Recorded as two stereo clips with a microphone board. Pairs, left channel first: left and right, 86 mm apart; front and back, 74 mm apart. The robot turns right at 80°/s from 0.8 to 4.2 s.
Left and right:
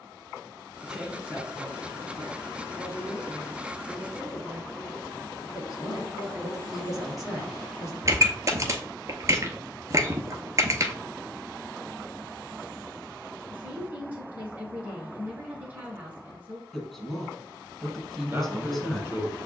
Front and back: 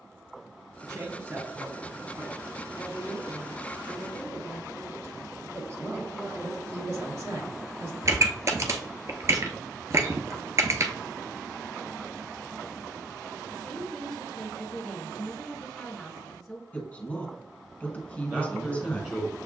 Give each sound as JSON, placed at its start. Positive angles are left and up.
{"t": 0.8, "sound": "a man speaking", "azimuth_deg": -170, "distance_m": 1.5}
{"t": 2.8, "sound": "a woman speaking", "azimuth_deg": 60, "distance_m": 2.5}
{"t": 5.5, "sound": "a woman speaking", "azimuth_deg": -175, "distance_m": 2.0}
{"t": 8.0, "sound": "a pop", "azimuth_deg": -135, "distance_m": 0.7}
{"t": 13.5, "sound": "a woman speaking", "azimuth_deg": -70, "distance_m": 1.1}
{"t": 16.7, "sound": "a woman speaking", "azimuth_deg": 10, "distance_m": 1.0}
{"t": 18.3, "sound": "a man speaking", "azimuth_deg": -110, "distance_m": 1.5}